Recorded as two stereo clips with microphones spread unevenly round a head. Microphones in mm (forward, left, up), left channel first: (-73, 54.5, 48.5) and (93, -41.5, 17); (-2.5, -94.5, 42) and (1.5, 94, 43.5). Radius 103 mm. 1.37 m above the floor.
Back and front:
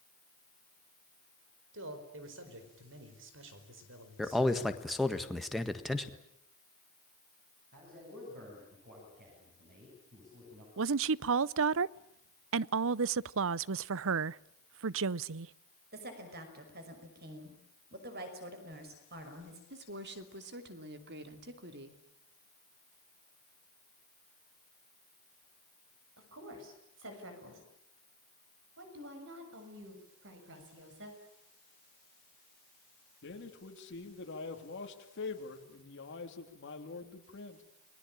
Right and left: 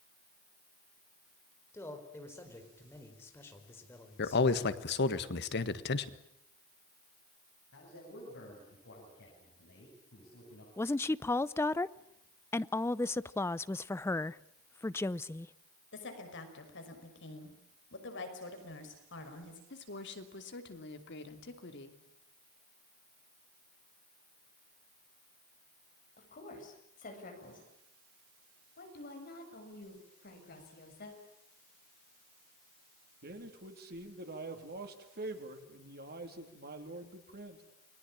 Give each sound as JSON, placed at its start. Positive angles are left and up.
{"t": 1.7, "sound": "a man speaking", "azimuth_deg": -15, "distance_m": 4.5}
{"t": 4.2, "sound": "a man speaking", "azimuth_deg": -120, "distance_m": 1.7}
{"t": 7.7, "sound": "a man speaking", "azimuth_deg": -75, "distance_m": 9.0}
{"t": 10.8, "sound": "a woman speaking", "azimuth_deg": -15, "distance_m": 0.5}
{"t": 15.9, "sound": "a woman speaking", "azimuth_deg": -70, "distance_m": 5.5}
{"t": 19.7, "sound": "a woman speaking", "azimuth_deg": -65, "distance_m": 3.0}
{"t": 26.2, "sound": "a woman speaking", "azimuth_deg": -45, "distance_m": 9.0}
{"t": 28.8, "sound": "a woman speaking", "azimuth_deg": -55, "distance_m": 7.0}
{"t": 33.2, "sound": "a man speaking", "azimuth_deg": 125, "distance_m": 3.0}